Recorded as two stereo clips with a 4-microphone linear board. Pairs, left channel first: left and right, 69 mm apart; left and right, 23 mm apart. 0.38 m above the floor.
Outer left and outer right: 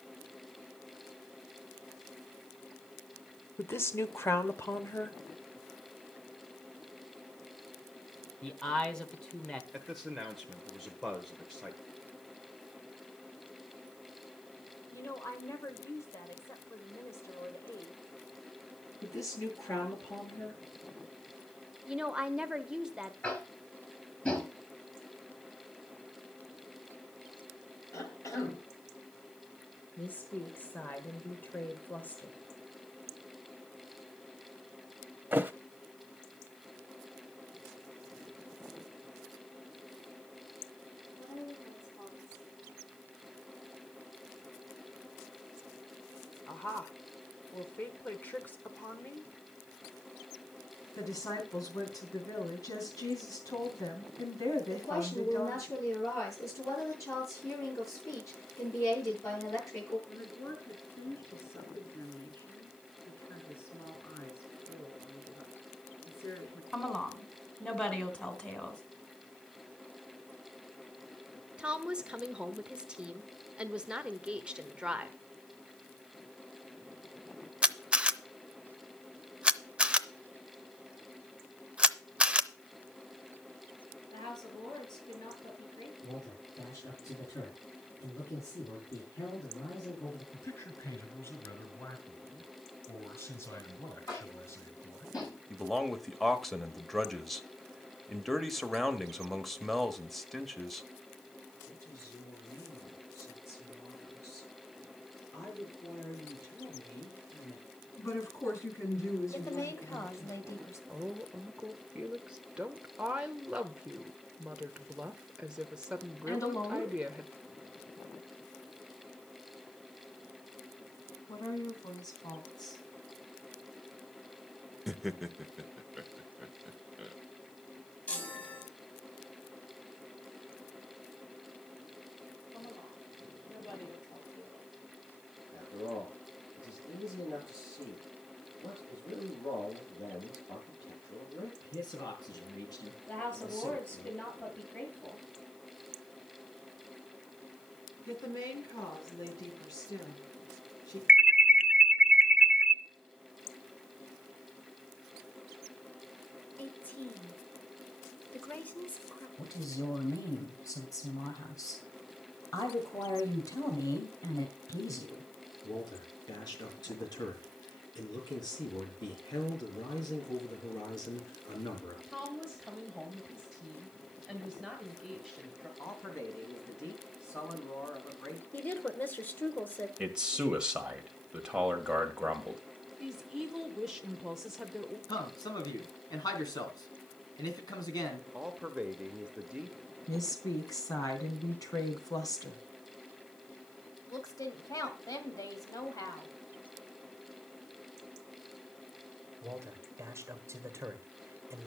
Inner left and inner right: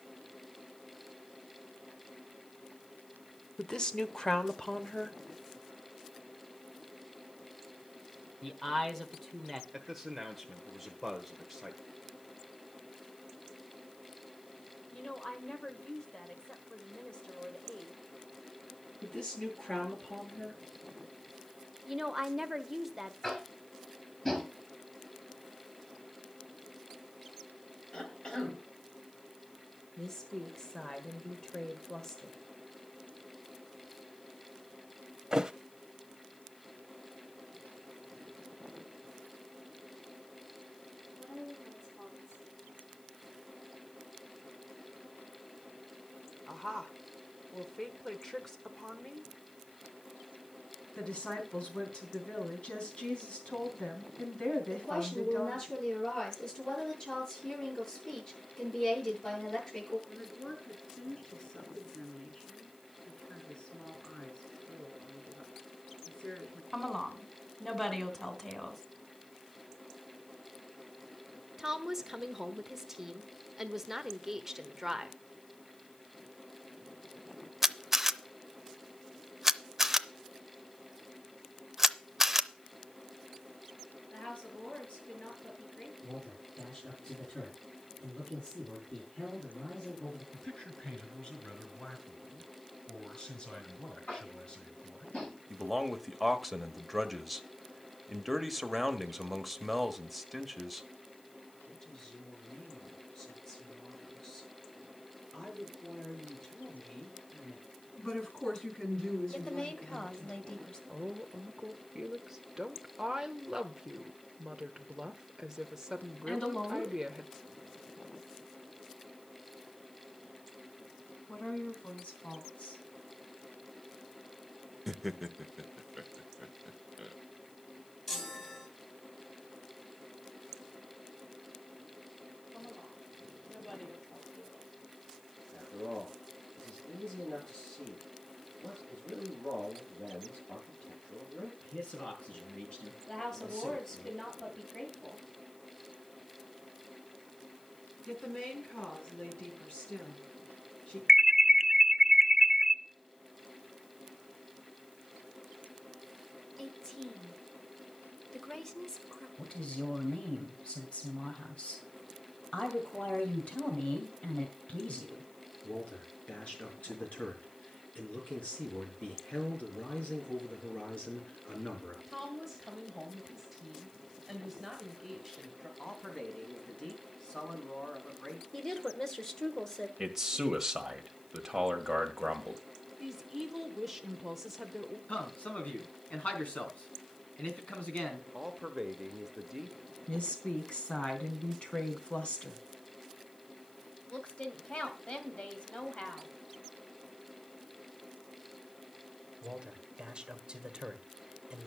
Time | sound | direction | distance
3.6 | a woman speaking | 35° left (ahead or behind) | 1.1 m
8.4 | a man speaking | 10° left (ahead or behind) | 1.2 m
9.7 | a man speaking | 5° left (ahead or behind) | 1.4 m
14.9 | a woman speaking | 40° left (ahead or behind) | 1.8 m
19.0 | a woman speaking | 50° left (ahead or behind) | 7 m
21.9 | a woman speaking | 10° right (ahead or behind) | 0.9 m
23.2 | tapping | 20° left (ahead or behind) | 4 m
27.9 | a cough | 45° left (ahead or behind) | 2.5 m
30.0 | a woman speaking | 25° left (ahead or behind) | 1.5 m
35.3 | a thud | 30° right (ahead or behind) | 0.7 m
41.2 | a woman speaking | 50° left (ahead or behind) | 9.5 m
46.5 | a woman speaking | 25° left (ahead or behind) | 1.4 m
51.0 | a woman speaking | 55° left (ahead or behind) | 3.5 m
54.7 | a woman speaking | 45° left (ahead or behind) | 8.5 m
60.1 | a woman speaking | 35° left (ahead or behind) | 4.5 m
66.7 | a woman speaking | 15° left (ahead or behind) | 3 m
71.6 | a woman speaking | 15° right (ahead or behind) | 1.1 m
77.6 | a camera shutter | 15° right (ahead or behind) | 0.6 m
84.1 | a woman speaking | 80° left | 5.5 m
86.0 | a man speaking | 45° left (ahead or behind) | 5.5 m
90.3 | a man speaking | 40° left (ahead or behind) | 5 m
94.1 | tapping | 55° left (ahead or behind) | 9 m
95.5 | a man speaking | centre (ahead or behind) | 1.2 m
101.7 | a woman speaking | 40° left (ahead or behind) | 7 m
108.0 | a woman speaking | 45° left (ahead or behind) | 5 m
109.3 | a woman speaking | 45° left (ahead or behind) | 1.8 m
110.9 | a woman speaking | 15° right (ahead or behind) | 0.9 m
116.3 | a woman speaking | 50° left (ahead or behind) | 3 m
121.3 | a woman speaking | 75° left (ahead or behind) | 3 m
124.9 | laughter | 5° right (ahead or behind) | 0.8 m
128.1 | a chime | 20° left (ahead or behind) | 2.5 m
132.5 | a woman speaking | 40° left (ahead or behind) | 8.5 m
135.5 | a man speaking | 50° left (ahead or behind) | 6 m
141.6 | a man speaking | 70° left (ahead or behind) | 5 m
143.1 | a woman speaking | 30° left (ahead or behind) | 7 m
148.1 | a woman speaking | 65° left (ahead or behind) | 5 m
151.1 | an alarm | 15° right (ahead or behind) | 0.5 m
156.6 | a woman speaking | 25° left (ahead or behind) | 1.3 m
159.4 | a woman speaking | 55° left (ahead or behind) | 2.5 m
165.6 | a man speaking | 75° left (ahead or behind) | 5 m
172.1 | a woman speaking | 10° left (ahead or behind) | 2.5 m
175.8 | a man speaking | 45° left (ahead or behind) | 3.5 m
178.5 | a woman speaking | 25° left (ahead or behind) | 1.4 m
180.0 | a man speaking | 10° right (ahead or behind) | 1.5 m
183.0 | a woman speaking | 5° right (ahead or behind) | 0.9 m
185.1 | a man speaking | 75° left (ahead or behind) | 3 m
188.3 | a man speaking | 15° right (ahead or behind) | 1.0 m
190.1 | a woman speaking | 60° left (ahead or behind) | 3 m
194.1 | a woman speaking | 60° left (ahead or behind) | 2.5 m
199.4 | a man speaking | 40° right (ahead or behind) | 1.7 m